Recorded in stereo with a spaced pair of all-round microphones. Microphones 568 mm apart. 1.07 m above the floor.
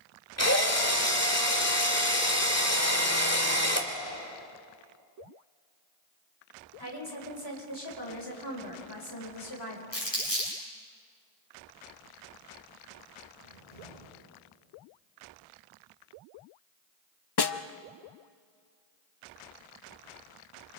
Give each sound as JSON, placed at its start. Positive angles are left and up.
{"t": 0.4, "sound": "a drill", "side_deg": 25, "distance_m": 1.9}
{"t": 6.8, "sound": "a woman speaking", "side_deg": 40, "distance_m": 4.5}
{"t": 9.9, "sound": "crumpling", "side_deg": 65, "distance_m": 7.0}
{"t": 13.4, "sound": "a cupboard door", "side_deg": 70, "distance_m": 7.0}
{"t": 17.4, "sound": "a snare drum", "side_deg": 40, "distance_m": 0.6}